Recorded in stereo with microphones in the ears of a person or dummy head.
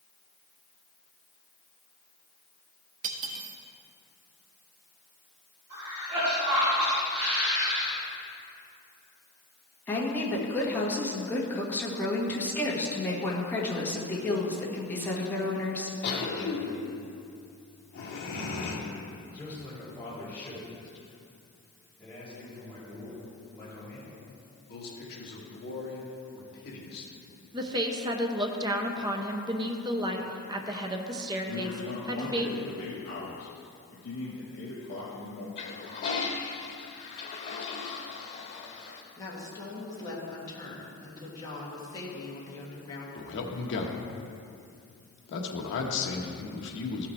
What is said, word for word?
Angry that good houses and good cooks are growing too scarce to make one credulous of the ills that can be said of their owners. Just like a father should. And asking for my rule, like a man. Those pictures of glory were hideous. The face that had looked down upon him beneath the light at the head of the staircase had faded. You need eight o'clock in the morning. Not a stone was left unturned until John was safely on the underground. Help me God. That's what I'd say to you if you was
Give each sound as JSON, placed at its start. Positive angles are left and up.
{"t": 3.0, "sound": "cutlery clinking", "side_deg": -45, "distance_m": 0.8}
{"t": 5.7, "sound": "a cough", "side_deg": -35, "distance_m": 2.5}
{"t": 9.9, "sound": "a woman speaking", "side_deg": 10, "distance_m": 1.6}
{"t": 16.0, "sound": "a cough", "side_deg": 55, "distance_m": 2.5}
{"t": 19.3, "sound": "a man speaking", "side_deg": 10, "distance_m": 3.0}
{"t": 24.7, "sound": "a man speaking", "side_deg": 55, "distance_m": 2.0}
{"t": 27.5, "sound": "a woman speaking", "side_deg": -25, "distance_m": 0.8}
{"t": 31.5, "sound": "a man speaking", "side_deg": 85, "distance_m": 3.0}
{"t": 35.6, "sound": "a toilet flushing", "side_deg": 30, "distance_m": 1.1}
{"t": 39.2, "sound": "a woman speaking", "side_deg": 20, "distance_m": 2.5}
{"t": 43.1, "sound": "a man speaking", "side_deg": 65, "distance_m": 1.2}